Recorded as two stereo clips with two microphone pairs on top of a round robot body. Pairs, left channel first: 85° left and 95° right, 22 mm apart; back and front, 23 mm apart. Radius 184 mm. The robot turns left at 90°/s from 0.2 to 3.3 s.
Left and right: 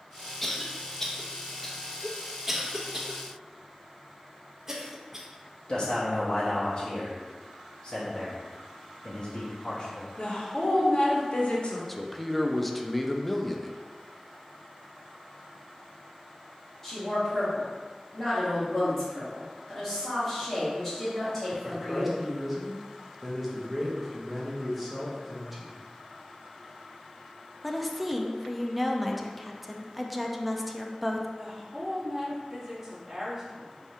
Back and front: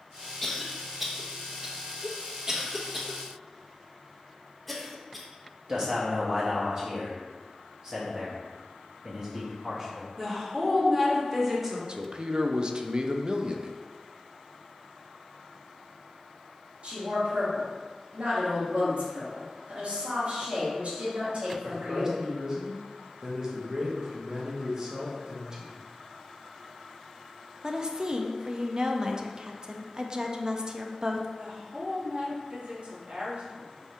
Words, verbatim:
Dost thou know why thou art here? Said the bear, in his deep, harsh voice. The whole metaphysics of... So Peter was to meet a millionaire. She wore purple, not an old woman's purple, but a soft shade which did not take from Christ be risen, that is the grave of humanity itself empty. Let us see, for you know, my dear captain, a judge must hear both. The whole metaphysics of Aristotle.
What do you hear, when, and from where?
0.4 s a cough: 140° left, 1.1 m; by 5.3 s 120° right, 1.1 m
5.7 s a man speaking: 45° left, 1.3 m
10.2 s a woman speaking: 75° left, 1.4 m
11.9 s a man speaking: 5° left, 0.6 m
16.8 s a woman speaking: 20° left, 1.8 m
21.6 s a man speaking: 20° right, 1.2 m
27.6 s a woman speaking: 10° right, 0.7 m
31.4 s a woman speaking: 25° right, 1.4 m